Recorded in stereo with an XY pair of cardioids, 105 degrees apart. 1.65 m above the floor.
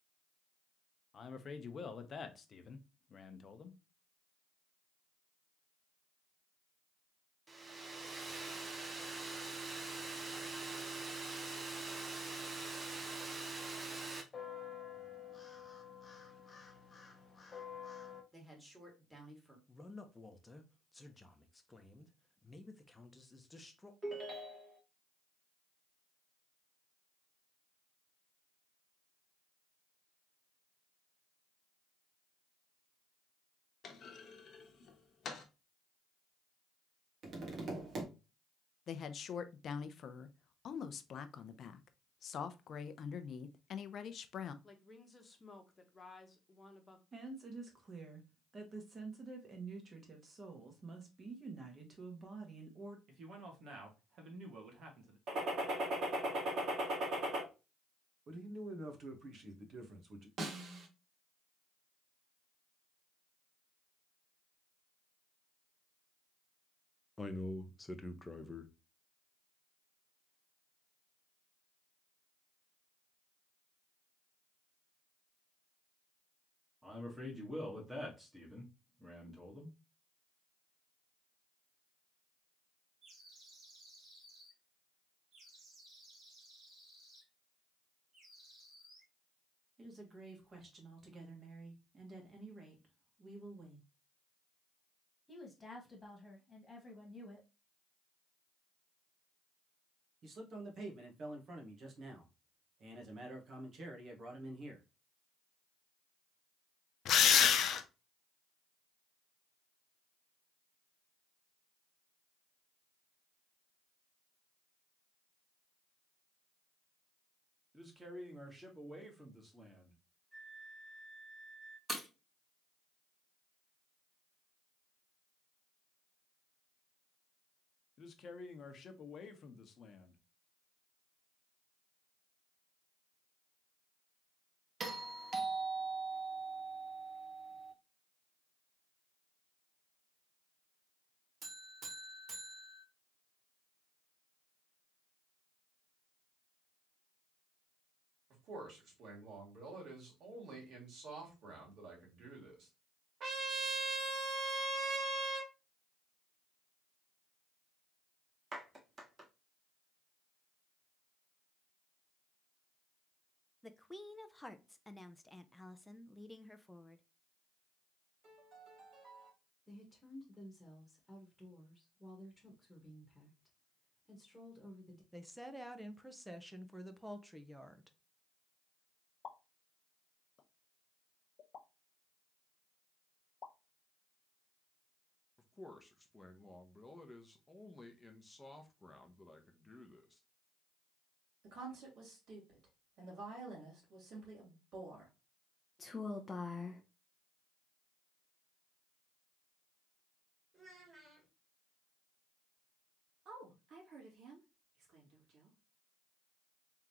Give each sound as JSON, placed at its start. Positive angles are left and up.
{"t": 1.1, "sound": "a man speaking", "azimuth_deg": 45, "distance_m": 0.8}
{"t": 7.5, "sound": "a hair dryer", "azimuth_deg": -30, "distance_m": 0.9}
{"t": 14.3, "sound": "a bell", "azimuth_deg": 30, "distance_m": 0.9}
{"t": 18.3, "sound": "a woman speaking", "azimuth_deg": -15, "distance_m": 2.0}
{"t": 19.7, "sound": "a man speaking", "azimuth_deg": 15, "distance_m": 1.0}
{"t": 24.0, "sound": "a ringtone", "azimuth_deg": -30, "distance_m": 1.9}
{"t": 33.8, "sound": "a clunk", "azimuth_deg": 55, "distance_m": 1.1}
{"t": 37.2, "sound": "tapping", "azimuth_deg": -55, "distance_m": 1.6}
{"t": 38.9, "sound": "a woman speaking", "azimuth_deg": 55, "distance_m": 0.6}
{"t": 44.6, "sound": "a woman speaking", "azimuth_deg": 25, "distance_m": 1.2}
{"t": 47.1, "sound": "a woman speaking", "azimuth_deg": -35, "distance_m": 1.7}
{"t": 53.1, "sound": "a man speaking", "azimuth_deg": -65, "distance_m": 1.7}
{"t": 55.3, "sound": "a gunshot", "azimuth_deg": -65, "distance_m": 2.0}
{"t": 58.3, "sound": "a man speaking", "azimuth_deg": -50, "distance_m": 1.3}
{"t": 60.4, "sound": "a snare drum", "azimuth_deg": -50, "distance_m": 1.2}
{"t": 67.2, "sound": "a man speaking", "azimuth_deg": 15, "distance_m": 0.8}
{"t": 76.8, "sound": "a man speaking", "azimuth_deg": -10, "distance_m": 1.5}
{"t": 83.0, "sound": "a bird", "azimuth_deg": -65, "distance_m": 2.5}
{"t": 89.8, "sound": "a woman speaking", "azimuth_deg": -35, "distance_m": 1.9}
{"t": 95.3, "sound": "a woman speaking", "azimuth_deg": 15, "distance_m": 1.7}
{"t": 100.2, "sound": "a man speaking", "azimuth_deg": -55, "distance_m": 1.4}
{"t": 107.0, "sound": "a drill", "azimuth_deg": 65, "distance_m": 0.5}
{"t": 117.7, "sound": "a man speaking", "azimuth_deg": -15, "distance_m": 1.8}
{"t": 120.3, "sound": "a flute", "azimuth_deg": -5, "distance_m": 1.1}
{"t": 121.9, "sound": "breaking glass", "azimuth_deg": -30, "distance_m": 2.5}
{"t": 128.0, "sound": "a man speaking", "azimuth_deg": 55, "distance_m": 1.0}
{"t": 134.8, "sound": "a doorbell", "azimuth_deg": -35, "distance_m": 0.8}
{"t": 141.4, "sound": "a buzzer", "azimuth_deg": -55, "distance_m": 2.0}
{"t": 148.3, "sound": "a man speaking", "azimuth_deg": -65, "distance_m": 2.5}
{"t": 153.2, "sound": "a trumpet", "azimuth_deg": -50, "distance_m": 1.6}
{"t": 158.5, "sound": "a clap", "azimuth_deg": -35, "distance_m": 1.7}
{"t": 163.6, "sound": "a woman speaking", "azimuth_deg": 5, "distance_m": 0.6}
{"t": 168.2, "sound": "a piano", "azimuth_deg": -65, "distance_m": 2.5}
{"t": 169.7, "sound": "a woman speaking", "azimuth_deg": 5, "distance_m": 1.6}
{"t": 175.1, "sound": "a woman speaking", "azimuth_deg": -5, "distance_m": 0.7}
{"t": 179.2, "sound": "a pop", "azimuth_deg": 50, "distance_m": 0.6}
{"t": 185.4, "sound": "a man speaking", "azimuth_deg": 15, "distance_m": 0.8}
{"t": 191.4, "sound": "a woman speaking", "azimuth_deg": -65, "distance_m": 2.5}
{"t": 195.8, "sound": "a woman speaking", "azimuth_deg": 25, "distance_m": 0.7}
{"t": 200.5, "sound": "a child speaking", "azimuth_deg": -25, "distance_m": 2.5}
{"t": 203.2, "sound": "a woman speaking", "azimuth_deg": -65, "distance_m": 2.0}